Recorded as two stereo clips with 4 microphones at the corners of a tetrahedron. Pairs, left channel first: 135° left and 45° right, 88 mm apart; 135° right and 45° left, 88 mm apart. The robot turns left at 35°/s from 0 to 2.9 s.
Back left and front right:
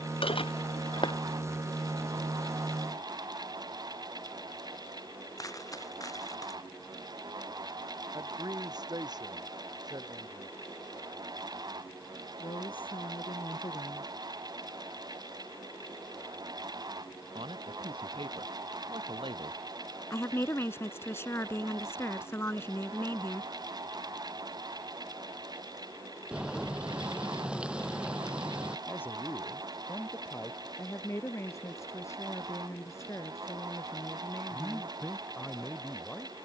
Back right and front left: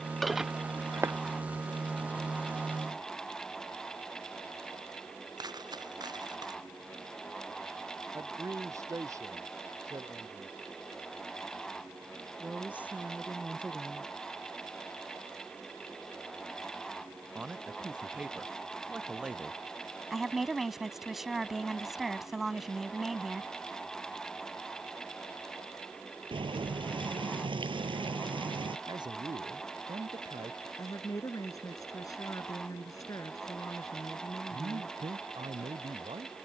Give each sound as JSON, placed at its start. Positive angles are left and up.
{"t": 0.2, "sound": "dishes clattering", "azimuth_deg": 135}
{"t": 5.4, "sound": "a dropped coin", "azimuth_deg": 85}
{"t": 8.1, "sound": "a man speaking", "azimuth_deg": -5}
{"t": 12.4, "sound": "a woman speaking", "azimuth_deg": 120}
{"t": 17.4, "sound": "a man speaking", "azimuth_deg": -35}
{"t": 20.1, "sound": "a woman speaking", "azimuth_deg": 130}
{"t": 26.3, "sound": "boiling", "azimuth_deg": 35}
{"t": 28.9, "sound": "a man speaking", "azimuth_deg": 70}
{"t": 30.8, "sound": "a woman speaking", "azimuth_deg": -175}
{"t": 34.5, "sound": "a man speaking", "azimuth_deg": 55}